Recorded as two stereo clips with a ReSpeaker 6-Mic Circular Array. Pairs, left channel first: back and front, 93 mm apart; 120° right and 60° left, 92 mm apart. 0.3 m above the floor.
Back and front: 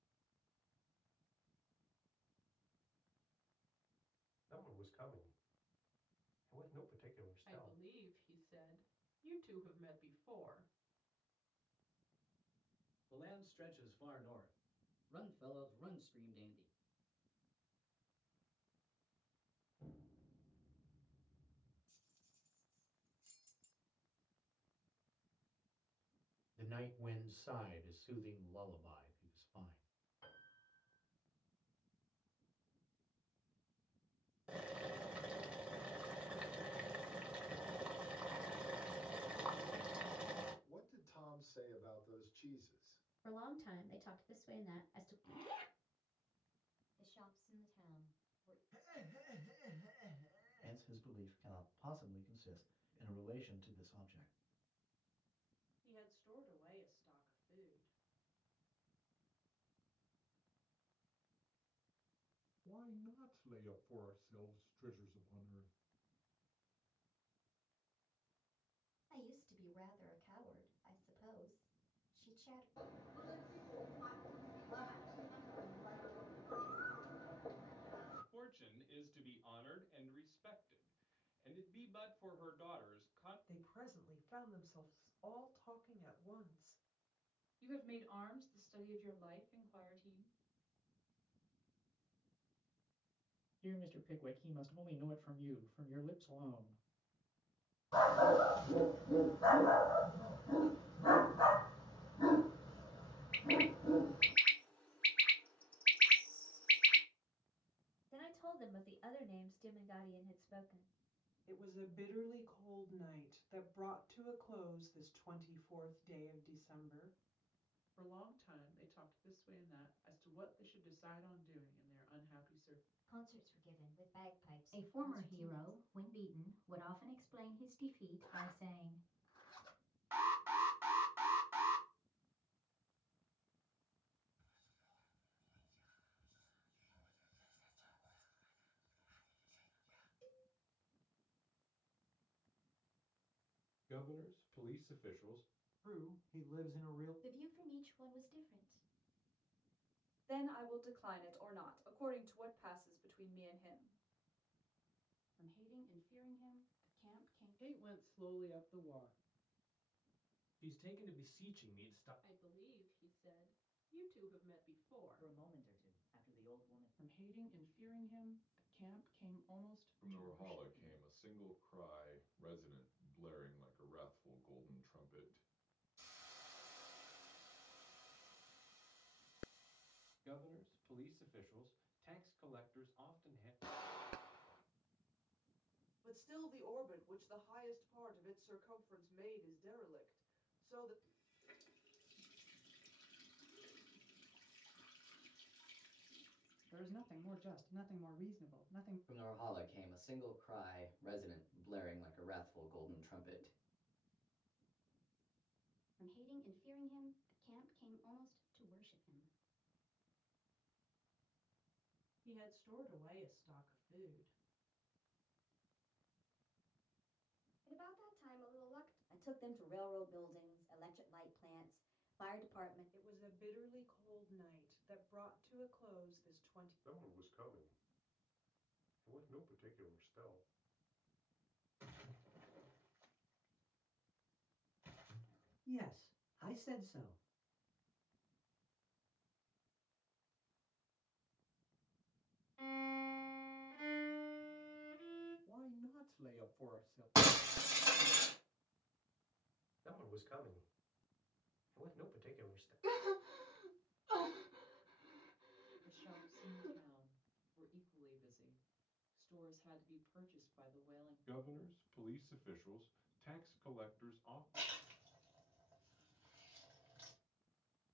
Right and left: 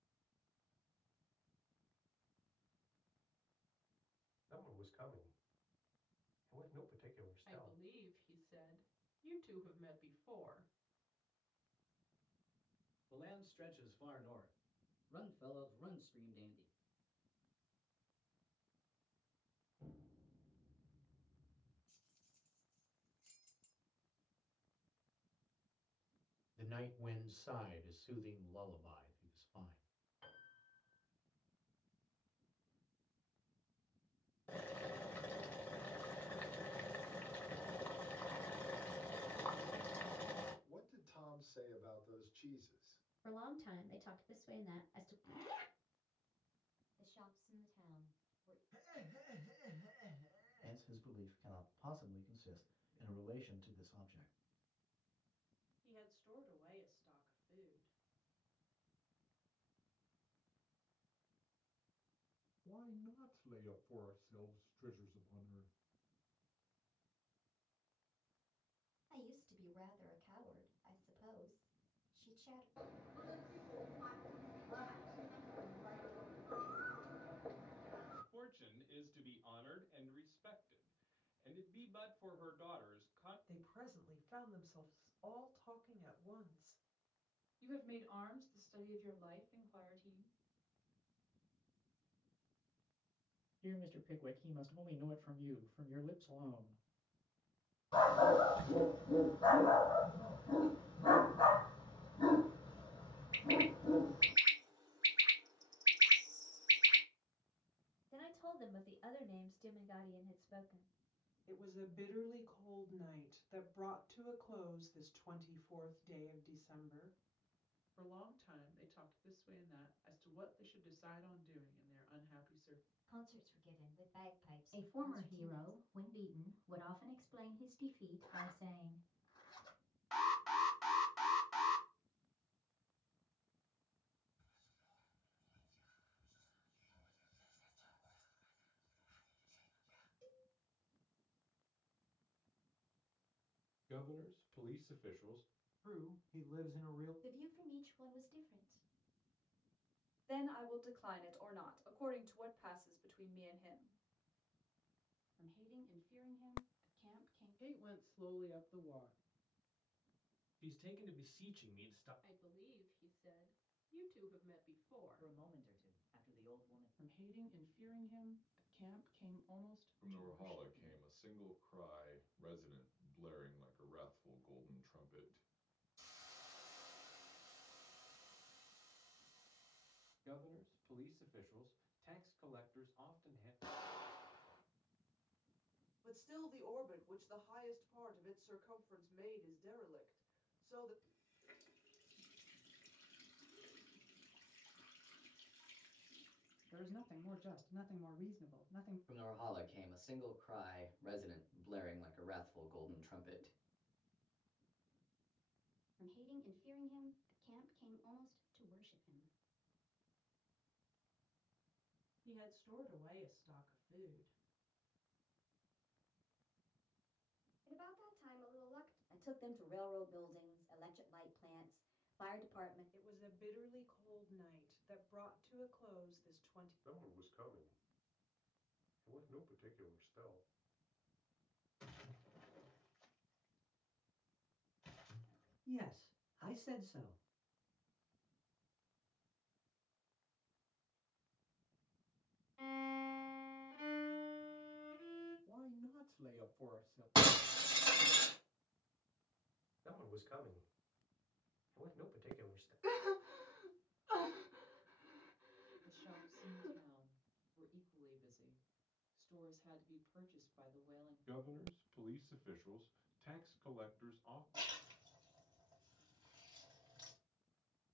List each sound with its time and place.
4.5 s a man speaking: 125° left, 1.7 m
7.5 s a woman speaking: 35° right, 1.2 m
13.1 s a man speaking: 155° left, 1.7 m
15.1 s a man speaking: 80° right, 1.0 m
19.8 s an explosion: 120° left, 0.6 m
21.9 s keys jangling: 35° right, 1.1 m
26.6 s a man speaking: 5° right, 0.9 m
30.2 s a piano: 145° left, 1.8 m
34.5 s boiling: 65° right, 0.7 m
40.6 s a man speaking: 135° left, 1.3 m
43.2 s a woman speaking: 155° right, 1.4 m
45.2 s a zipper: 165° right, 0.8 m
47.0 s a woman speaking: 105° left, 1.6 m
48.7 s laughter: 35° left, 1.6 m
50.6 s a man speaking: 55° left, 1.9 m
55.8 s a woman speaking: 155° left, 1.4 m
62.6 s a man speaking: 80° right, 1.0 m
69.1 s a woman speaking: 125° left, 1.7 m
72.8 s a bird: 135° left, 0.7 m
78.3 s a man speaking: 80° left, 1.0 m
83.5 s a woman speaking: 125° left, 1.5 m
87.6 s a woman speaking: 70° left, 1.6 m
93.6 s a man speaking: 100° left, 1.1 m
97.9 s a dog barking: 145° right, 1.1 m
103.3 s a bird: 105° left, 0.8 m
108.1 s a woman speaking: 130° right, 1.0 m
111.5 s a woman speaking: 150° right, 1.2 m
118.0 s a woman speaking: 165° left, 1.2 m
123.1 s a woman speaking: 145° left, 2.0 m
124.7 s a woman speaking: 50° left, 1.6 m
128.2 s a zipper: 155° right, 0.8 m
130.1 s an alarm: 30° right, 0.6 m
134.4 s whispering: 50° right, 1.0 m
140.2 s a cowbell: 115° left, 1.6 m
143.9 s a man speaking: 160° left, 1.7 m
145.8 s a man speaking: 175° right, 1.7 m
147.2 s a woman speaking: 50° left, 1.2 m
150.3 s a woman speaking: 10° right, 1.2 m
155.4 s a woman speaking: 130° left, 1.5 m
157.6 s a woman speaking: 145° right, 0.9 m
160.6 s a man speaking: 140° left, 1.9 m
162.2 s a woman speaking: 30° right, 1.3 m
165.2 s a man speaking: 140° left, 1.1 m
167.0 s a woman speaking: 125° left, 0.9 m
170.0 s a man speaking: 165° left, 0.9 m
176.0 s a hiss: 35° left, 0.6 m
180.2 s a man speaking: 55° left, 1.1 m
183.6 s an explosion: 155° right, 0.7 m
186.0 s a woman speaking: 10° left, 1.0 m
191.0 s a running tap: 165° right, 0.9 m
196.7 s a man speaking: 130° right, 1.1 m
199.1 s a man speaking: 150° left, 1.3 m
206.0 s a woman speaking: 140° left, 0.9 m
212.2 s a woman speaking: 55° left, 1.8 m
217.7 s a woman speaking: 120° left, 1.4 m
219.1 s a woman speaking: 155° right, 1.1 m
222.9 s a woman speaking: 15° right, 1.0 m
226.8 s a man speaking: 30° left, 1.1 m
231.8 s a splash: 40° right, 0.6 m
235.7 s a man speaking: 130° left, 1.1 m
242.6 s a violin: 125° left, 1.5 m
245.5 s a man speaking: 95° left, 1.1 m
247.2 s breaking glass: 40° left, 1.2 m
249.8 s a man speaking: 45° left, 1.1 m
252.8 s a gasp: 5° right, 0.6 m
255.8 s a woman speaking: 40° left, 1.0 m
261.3 s a man speaking: 120° left, 0.9 m
264.5 s a splash: 60° left, 1.5 m